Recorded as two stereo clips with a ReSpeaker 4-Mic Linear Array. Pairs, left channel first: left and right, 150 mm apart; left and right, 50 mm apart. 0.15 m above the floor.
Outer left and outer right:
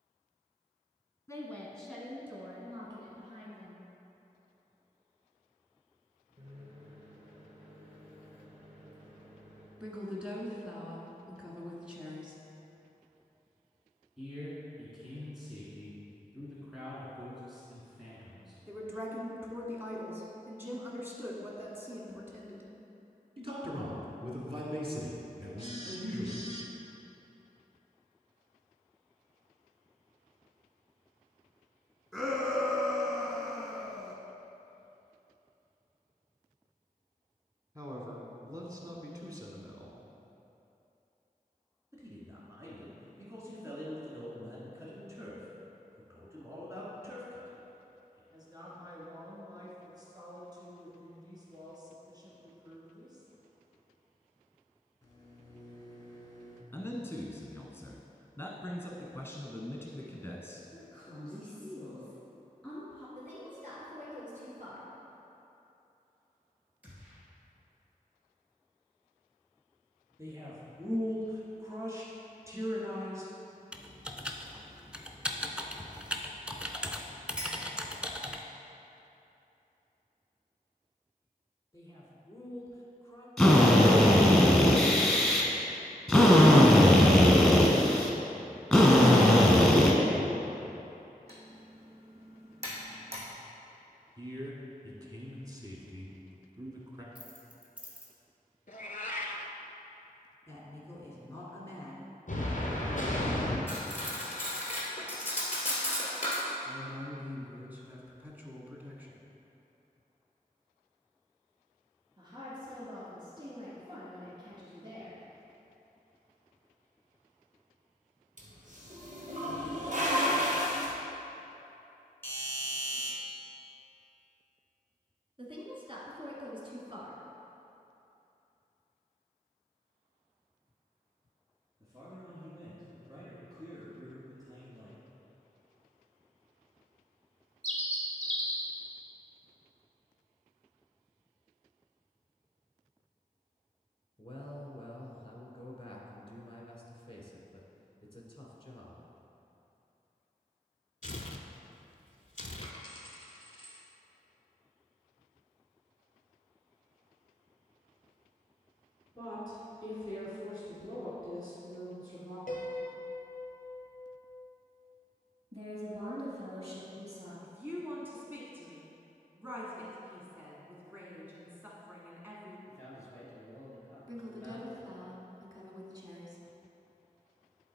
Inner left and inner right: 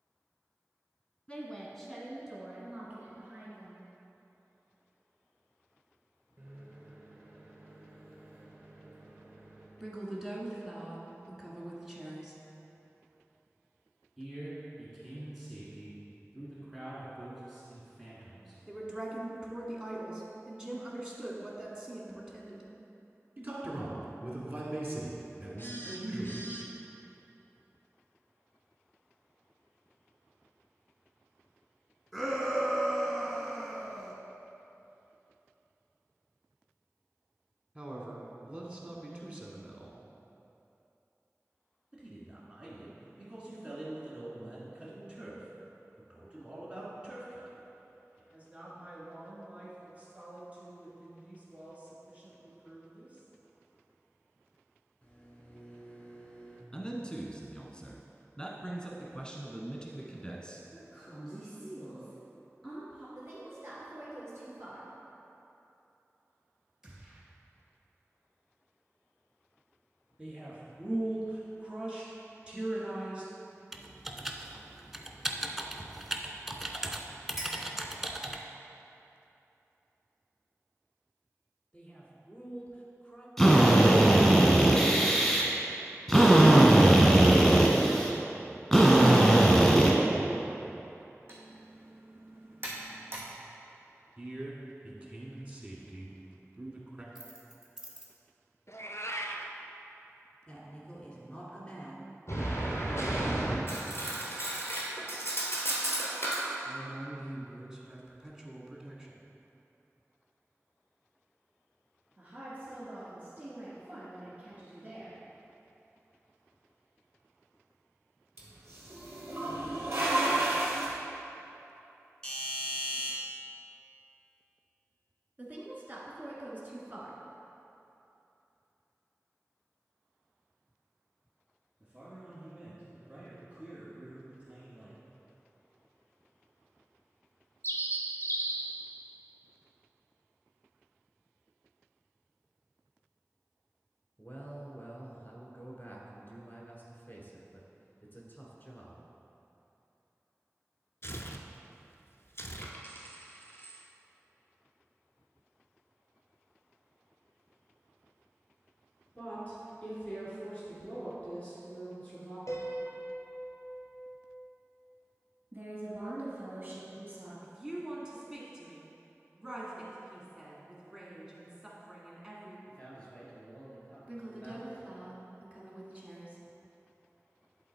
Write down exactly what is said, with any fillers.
They went, shutting the door and locking it behind them. Sprinkle the dough with flour and cover with cherries. Here he came in safety through the crowd of ghosts and phantoms. They were dragging him toward the idols, and Jim understood what that scene portended. He talked around with a vivacity that was unusual. However, let's not be too sentimental. But he did not mind it, because he fell in with an old man cutting turf, who told him all about turf cutting. Has not my long life of solitude within these walls sufficiently proved this? And then too, said the officer, that brings up the question of admitting the cadets. Clumsy seals. Unpopular staff before it goes too far. They have ruled, crushed, tyrannized. They have ruled, crushed. Here he came in safety through the crack. That nickel is not a man. Our language have perpetual protection. A hard skull dog can sting like fun when it catches you there. The thing will stop before it goes too far. The farther one he went, the brighter, clearer grew the tiny light. Well, well, I will go back and do my best to face it, but it's a tough job. But if they are forced to blow up this, they will survive. There is a bond of fellowship inside. If you want to speak to me, write it, he said, with rage and suffering in every... He found his way to the wall and cup. Sprinkle the dough with flour and cover with cherries.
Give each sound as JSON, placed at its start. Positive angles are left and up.
{"t": 1.3, "sound": "a woman speaking", "side_deg": 20, "distance_m": 1.2}
{"t": 6.4, "sound": "a microwave", "side_deg": -50, "distance_m": 2.0}
{"t": 9.8, "sound": "a woman speaking", "side_deg": -5, "distance_m": 1.4}
{"t": 14.2, "sound": "a man speaking", "side_deg": -5, "distance_m": 1.6}
{"t": 18.7, "sound": "a woman speaking", "side_deg": -15, "distance_m": 1.1}
{"t": 23.4, "sound": "a man speaking", "side_deg": -35, "distance_m": 1.6}
{"t": 25.6, "sound": "a phone buzzing", "side_deg": 45, "distance_m": 0.8}
{"t": 32.1, "sound": "a shout", "side_deg": 0, "distance_m": 1.5}
{"t": 37.8, "sound": "a man speaking", "side_deg": -25, "distance_m": 1.0}
{"t": 41.9, "sound": "a man speaking", "side_deg": -20, "distance_m": 2.0}
{"t": 48.3, "sound": "a woman speaking", "side_deg": -25, "distance_m": 1.8}
{"t": 55.0, "sound": "a microwave", "side_deg": 25, "distance_m": 1.3}
{"t": 56.7, "sound": "a man speaking", "side_deg": 15, "distance_m": 1.1}
{"t": 60.7, "sound": "a woman speaking", "side_deg": 5, "distance_m": 1.8}
{"t": 63.1, "sound": "a woman speaking", "side_deg": -60, "distance_m": 2.5}
{"t": 66.8, "sound": "a gunshot", "side_deg": -10, "distance_m": 2.5}
{"t": 70.2, "sound": "a man speaking", "side_deg": -20, "distance_m": 2.0}
{"t": 73.7, "sound": "typing on a keyboard", "side_deg": -5, "distance_m": 0.5}
{"t": 77.4, "sound": "a clink", "side_deg": -5, "distance_m": 1.1}
{"t": 81.7, "sound": "a man speaking", "side_deg": 20, "distance_m": 1.5}
{"t": 83.4, "sound": "a drill", "side_deg": 0, "distance_m": 1.3}
{"t": 91.3, "sound": "typing on a keyboard", "side_deg": -45, "distance_m": 2.0}
{"t": 94.2, "sound": "a man speaking", "side_deg": -25, "distance_m": 1.1}
{"t": 97.2, "sound": "keys jangling", "side_deg": -10, "distance_m": 1.1}
{"t": 98.7, "sound": "a cat meowing", "side_deg": 70, "distance_m": 0.6}
{"t": 100.5, "sound": "a woman speaking", "side_deg": 15, "distance_m": 2.0}
{"t": 102.3, "sound": "an explosion", "side_deg": 55, "distance_m": 1.3}
{"t": 103.7, "sound": "cutlery clinking", "side_deg": 45, "distance_m": 1.8}
{"t": 106.7, "sound": "a man speaking", "side_deg": -10, "distance_m": 1.1}
{"t": 112.2, "sound": "a woman speaking", "side_deg": -30, "distance_m": 1.9}
{"t": 118.4, "sound": "a toilet flushing", "side_deg": -60, "distance_m": 1.6}
{"t": 122.2, "sound": "a doorbell", "side_deg": 15, "distance_m": 2.0}
{"t": 125.4, "sound": "a woman speaking", "side_deg": -35, "distance_m": 1.5}
{"t": 131.8, "sound": "a man speaking", "side_deg": -25, "distance_m": 1.8}
{"t": 137.6, "sound": "a bird", "side_deg": 50, "distance_m": 0.9}
{"t": 144.2, "sound": "a man speaking", "side_deg": 35, "distance_m": 1.3}
{"t": 151.0, "sound": "tearing paper", "side_deg": 55, "distance_m": 0.5}
{"t": 152.6, "sound": "a dropped coin", "side_deg": 35, "distance_m": 1.2}
{"t": 159.2, "sound": "a woman speaking", "side_deg": 25, "distance_m": 1.9}
{"t": 162.5, "sound": "a piano", "side_deg": 75, "distance_m": 0.8}
{"t": 165.5, "sound": "a woman speaking", "side_deg": -50, "distance_m": 2.5}
{"t": 167.4, "sound": "a woman speaking", "side_deg": -15, "distance_m": 1.1}
{"t": 172.7, "sound": "a man speaking", "side_deg": 20, "distance_m": 2.0}
{"t": 174.1, "sound": "a woman speaking", "side_deg": -25, "distance_m": 1.3}